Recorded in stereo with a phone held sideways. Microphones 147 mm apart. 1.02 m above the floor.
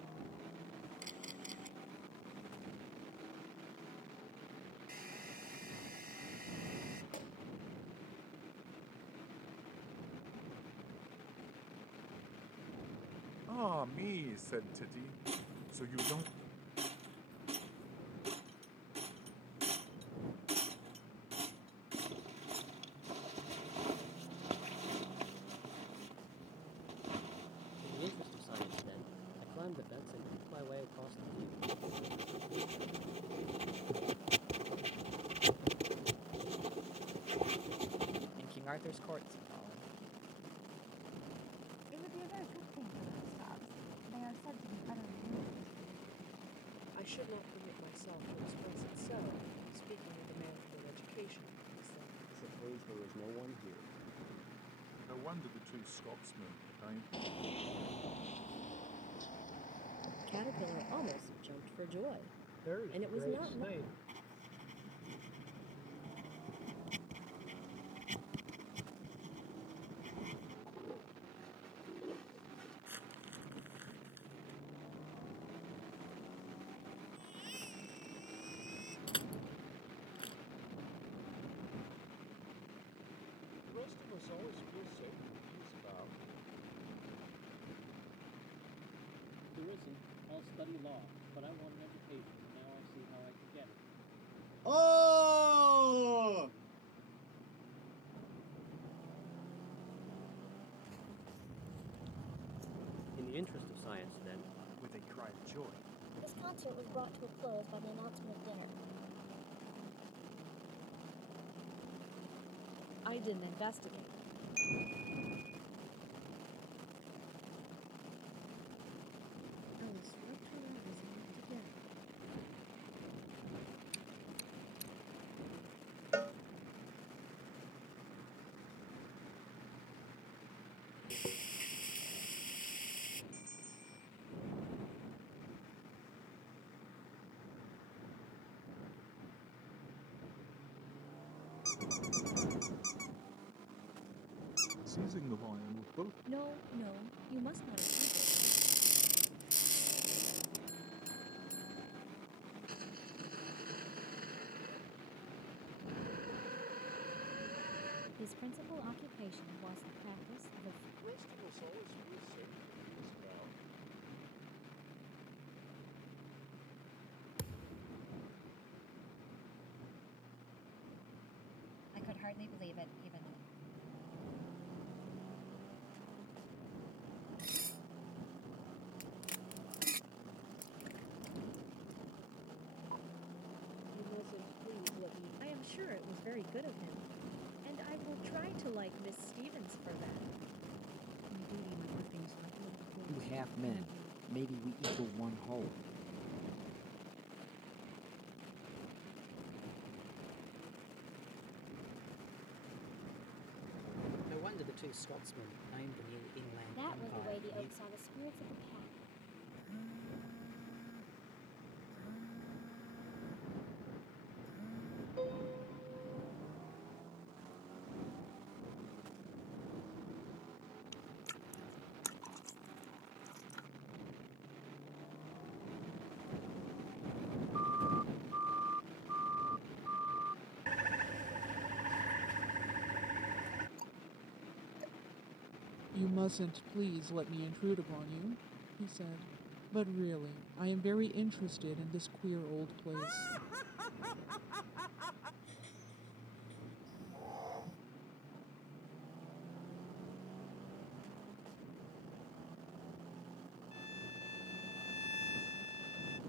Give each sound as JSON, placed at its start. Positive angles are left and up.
{"t": 1.0, "sound": "a camera shutter", "side_deg": -60}
{"t": 4.9, "sound": "a hair dryer", "side_deg": -80}
{"t": 7.1, "sound": "a gunshot", "side_deg": 65}
{"t": 13.5, "sound": "a man speaking", "side_deg": -15}
{"t": 15.2, "sound": "a rattle", "side_deg": -45}
{"t": 21.9, "sound": "a zipper", "side_deg": -45}
{"t": 27.8, "sound": "a man speaking", "side_deg": -30}
{"t": 31.6, "sound": "writing", "side_deg": -50}
{"t": 38.4, "sound": "a man speaking", "side_deg": 5}
{"t": 41.9, "sound": "a woman speaking", "side_deg": -5}
{"t": 47.0, "sound": "a woman speaking", "side_deg": 75}
{"t": 52.3, "sound": "a man speaking", "side_deg": 0}
{"t": 55.1, "sound": "a man speaking", "side_deg": -15}
{"t": 57.1, "sound": "running footsteps", "side_deg": 35}
{"t": 60.2, "sound": "a woman speaking", "side_deg": -55}
{"t": 62.6, "sound": "a man speaking", "side_deg": 10}
{"t": 64.1, "sound": "writing", "side_deg": -55}
{"t": 70.7, "sound": "a toilet flushing", "side_deg": 5}
{"t": 72.9, "sound": "crumpling", "side_deg": -15}
{"t": 77.2, "sound": "a baby crying", "side_deg": -55}
{"t": 79.1, "sound": "crushing", "side_deg": 35}
{"t": 83.7, "sound": "a man speaking", "side_deg": 50}
{"t": 89.4, "sound": "a man speaking", "side_deg": -65}
{"t": 94.7, "sound": "a shout", "side_deg": -60}
{"t": 100.9, "sound": "footsteps", "side_deg": 5}
{"t": 103.2, "sound": "a man speaking", "side_deg": 10}
{"t": 104.8, "sound": "a man speaking", "side_deg": -15}
{"t": 106.2, "sound": "a woman speaking", "side_deg": -40}
{"t": 113.0, "sound": "a woman speaking", "side_deg": 40}
{"t": 114.6, "sound": "a chime", "side_deg": 75}
{"t": 119.8, "sound": "a woman speaking", "side_deg": -65}
{"t": 123.9, "sound": "chewing", "side_deg": 50}
{"t": 126.1, "sound": "a cowbell", "side_deg": -20}
{"t": 131.1, "sound": "frying", "side_deg": 70}
{"t": 133.3, "sound": "a bell", "side_deg": 55}
{"t": 141.7, "sound": "a squeak", "side_deg": 20}
{"t": 144.9, "sound": "a man speaking", "side_deg": -25}
{"t": 146.3, "sound": "a woman speaking", "side_deg": -70}
{"t": 147.8, "sound": "crushing", "side_deg": 60}
{"t": 150.7, "sound": "a buzzer", "side_deg": -70}
{"t": 152.7, "sound": "sawing", "side_deg": -80}
{"t": 158.2, "sound": "a woman speaking", "side_deg": -40}
{"t": 161.0, "sound": "a man speaking", "side_deg": -75}
{"t": 167.4, "sound": "a thud", "side_deg": 70}
{"t": 171.9, "sound": "a woman speaking", "side_deg": 65}
{"t": 177.4, "sound": "dishes clattering", "side_deg": -75}
{"t": 179.0, "sound": "a crack", "side_deg": 65}
{"t": 183.9, "sound": "a woman speaking", "side_deg": 60}
{"t": 185.4, "sound": "a woman speaking", "side_deg": -70}
{"t": 191.3, "sound": "a woman speaking", "side_deg": -85}
{"t": 193.1, "sound": "a man speaking", "side_deg": -10}
{"t": 194.8, "sound": "a gunshot", "side_deg": -35}
{"t": 204.3, "sound": "a man speaking", "side_deg": 70}
{"t": 206.7, "sound": "a woman speaking", "side_deg": 35}
{"t": 209.6, "sound": "a phone buzzing", "side_deg": 20}
{"t": 215.2, "sound": "a piano", "side_deg": -40}
{"t": 220.9, "sound": "chewing", "side_deg": 20}
{"t": 227.6, "sound": "a siren", "side_deg": -20}
{"t": 230.7, "sound": "a bird", "side_deg": -60}
{"t": 233.8, "sound": "ticking", "side_deg": -75}
{"t": 235.9, "sound": "a woman speaking", "side_deg": -30}
{"t": 242.9, "sound": "laughter", "side_deg": 15}
{"t": 245.4, "sound": "a squeak", "side_deg": 50}
{"t": 246.9, "sound": "a cat meowing", "side_deg": -25}
{"t": 253.7, "sound": "a violin", "side_deg": 45}